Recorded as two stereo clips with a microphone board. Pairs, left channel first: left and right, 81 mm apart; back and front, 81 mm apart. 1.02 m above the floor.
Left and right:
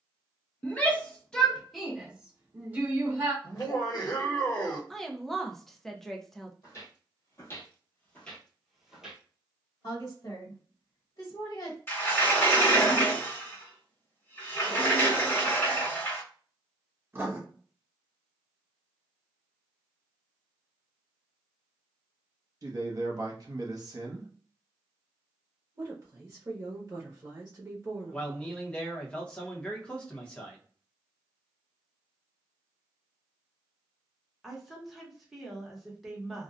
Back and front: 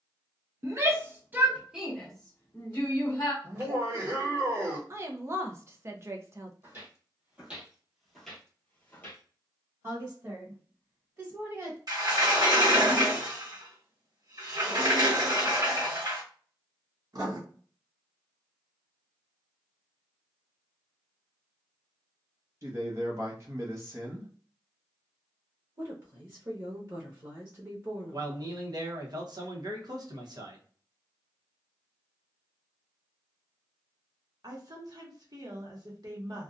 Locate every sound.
0.6 s a shout: 30° left, 0.9 m; by 3.3 s 140° right, 1.0 m
3.4 s laughter: 55° left, 1.2 m
4.9 s a woman speaking: 5° left, 0.5 m
6.6 s footsteps: 55° left, 1.6 m; by 9.2 s 160° right, 1.1 m
9.8 s a woman speaking: 60° left, 1.5 m
11.9 s a sliding door: 30° left, 1.2 m
17.1 s writing: 35° right, 1.3 m
22.6 s a man speaking: 50° right, 0.9 m
25.8 s a woman speaking: 40° right, 0.9 m
28.1 s a man speaking: 15° left, 0.9 m
34.4 s a woman speaking: straight ahead, 1.1 m